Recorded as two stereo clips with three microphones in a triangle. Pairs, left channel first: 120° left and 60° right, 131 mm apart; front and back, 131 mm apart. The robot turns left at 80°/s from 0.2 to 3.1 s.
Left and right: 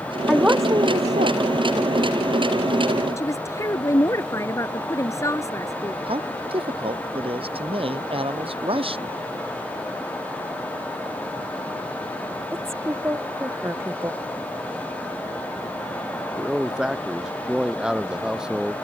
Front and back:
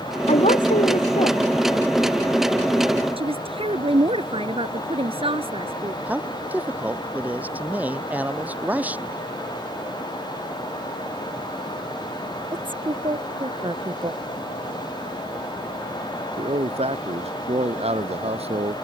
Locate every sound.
0.3 s a woman speaking: 35° left; by 1.4 s 55° right
3.2 s a woman speaking: 175° left
6.1 s a man speaking: 105° right
12.5 s a woman speaking: 130° right
16.4 s a man speaking: 145° right